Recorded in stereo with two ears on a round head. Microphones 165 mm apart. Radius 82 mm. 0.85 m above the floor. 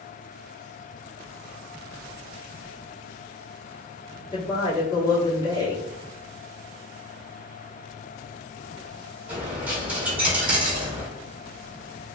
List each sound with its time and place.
4.3 s a woman speaking: 25° left (ahead or behind), 1.8 m
9.3 s a dropped coin: 10° right (ahead or behind), 1.1 m